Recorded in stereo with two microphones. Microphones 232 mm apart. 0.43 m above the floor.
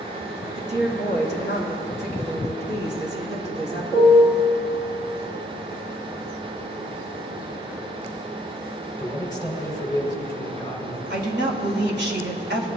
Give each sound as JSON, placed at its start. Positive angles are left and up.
{"t": 0.6, "sound": "a woman speaking", "side_deg": -55, "distance_m": 3.0}
{"t": 3.9, "sound": "a piano", "side_deg": -40, "distance_m": 3.5}
{"t": 9.0, "sound": "a man speaking", "side_deg": 20, "distance_m": 1.8}
{"t": 11.1, "sound": "a woman speaking", "side_deg": -50, "distance_m": 1.7}